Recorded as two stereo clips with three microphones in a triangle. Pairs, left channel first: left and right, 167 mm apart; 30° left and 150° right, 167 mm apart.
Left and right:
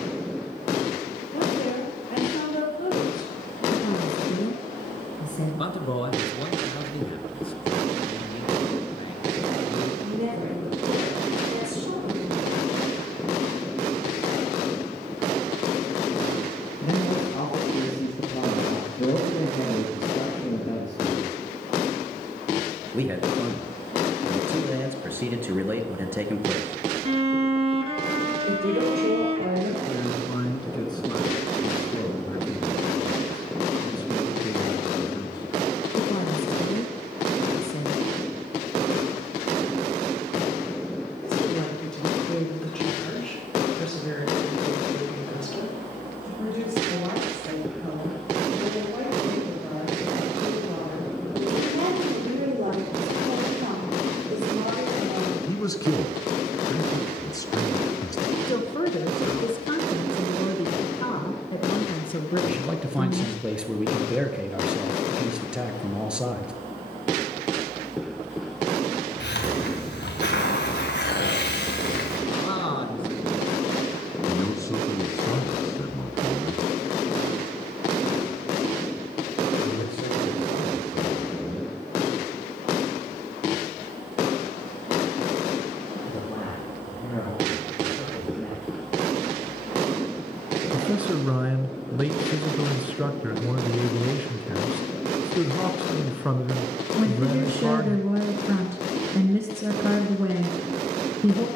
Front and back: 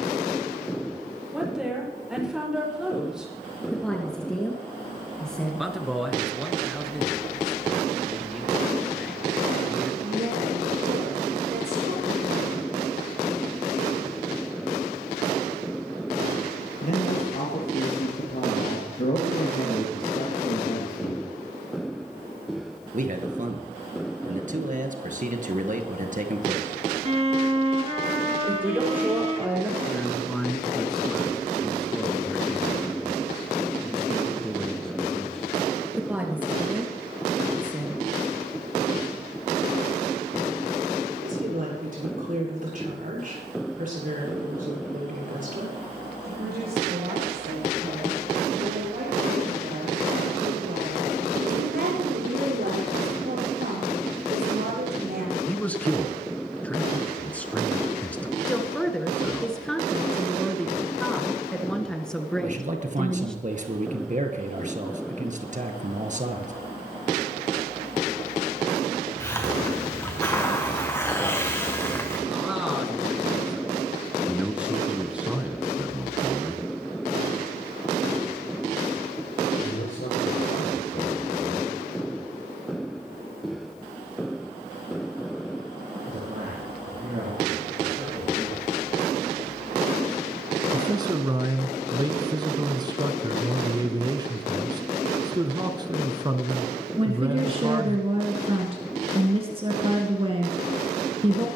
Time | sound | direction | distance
1.3 | a woman speaking | 125° left | 5.5 m
3.7 | a woman speaking | 115° left | 2 m
5.6 | a man speaking | 120° left | 1.5 m
10.0 | a woman speaking | 135° right | 8 m
16.8 | a man speaking | 50° left | 2.5 m
22.9 | a man speaking | 165° right | 1.9 m
27.1 | a violin | 120° right | 2 m
28.5 | a woman speaking | 70° right | 4.5 m
29.9 | a man speaking | 110° left | 1.7 m
36.0 | a woman speaking | 130° left | 2.5 m
41.2 | a woman speaking | 175° left | 7.5 m
46.2 | a woman speaking | 170° right | 7 m
51.4 | a woman speaking | 135° right | 6 m
55.5 | a man speaking | 95° left | 1.4 m
58.5 | a woman speaking | 110° left | 1.6 m
62.4 | a man speaking | 175° right | 2.0 m
69.2 | a hiss | 105° left | 2.5 m
72.3 | a man speaking | 125° left | 1.8 m
74.3 | a man speaking | 135° left | 1.5 m
79.6 | a man speaking | 60° left | 8.5 m
85.9 | a man speaking | 170° left | 4.5 m
90.7 | a man speaking | 160° right | 1.1 m
97.0 | a woman speaking | 155° right | 1.6 m